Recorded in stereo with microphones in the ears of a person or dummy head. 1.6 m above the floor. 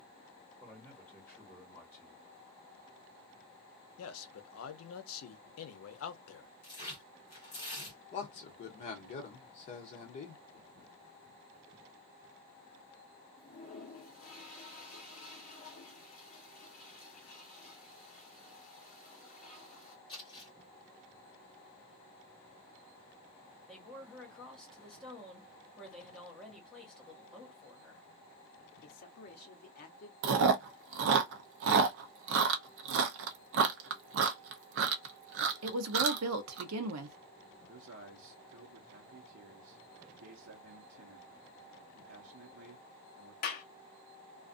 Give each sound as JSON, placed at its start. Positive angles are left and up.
{"t": 0.6, "sound": "a man speaking", "side_deg": 10, "distance_m": 1.1}
{"t": 4.0, "sound": "a man speaking", "side_deg": 80, "distance_m": 0.6}
{"t": 6.6, "sound": "tearing paper", "side_deg": 40, "distance_m": 1.7}
{"t": 8.1, "sound": "a man speaking", "side_deg": 40, "distance_m": 0.6}
{"t": 13.4, "sound": "a toilet flushing", "side_deg": 40, "distance_m": 1.0}
{"t": 20.1, "sound": "crumpling", "side_deg": 25, "distance_m": 0.8}
{"t": 23.7, "sound": "a woman speaking", "side_deg": 0, "distance_m": 1.1}
{"t": 28.8, "sound": "a man speaking", "side_deg": 50, "distance_m": 0.8}
{"t": 30.2, "sound": "chewing", "side_deg": -65, "distance_m": 0.5}
{"t": 35.6, "sound": "a woman speaking", "side_deg": -85, "distance_m": 0.6}
{"t": 37.7, "sound": "a man speaking", "side_deg": -60, "distance_m": 0.6}
{"t": 43.4, "sound": "a clap", "side_deg": 50, "distance_m": 0.6}